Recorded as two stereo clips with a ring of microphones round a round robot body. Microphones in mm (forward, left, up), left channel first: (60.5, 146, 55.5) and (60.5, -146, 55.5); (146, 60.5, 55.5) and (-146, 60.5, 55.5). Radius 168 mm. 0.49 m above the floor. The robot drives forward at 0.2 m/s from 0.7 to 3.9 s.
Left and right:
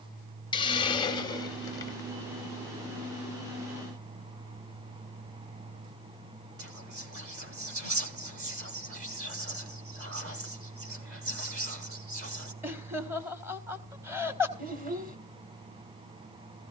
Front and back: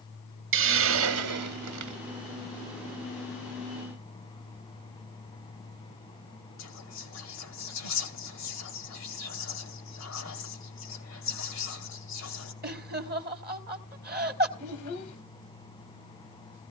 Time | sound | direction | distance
0.5 | a hiss | 160° left | 0.5 m
6.6 | whispering | 50° right | 2.5 m
12.6 | laughter | 165° right | 1.4 m
14.6 | a child speaking | 30° right | 1.4 m